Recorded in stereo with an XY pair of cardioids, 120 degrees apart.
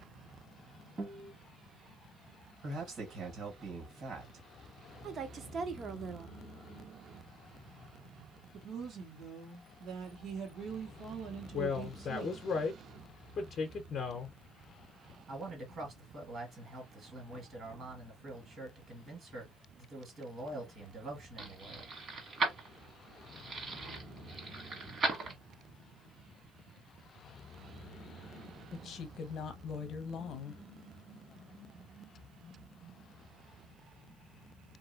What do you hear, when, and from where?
1.0 s a guitar: 30° right, 1.2 m
2.6 s a man speaking: 50° right, 1.7 m
5.0 s a woman speaking: 40° right, 0.8 m
8.5 s a woman speaking: 65° right, 1.2 m
11.5 s a woman speaking: 50° left, 0.7 m
15.3 s a man speaking: 45° right, 1.7 m
21.4 s keys jangling: 35° right, 1.5 m
28.7 s a woman speaking: 55° left, 0.9 m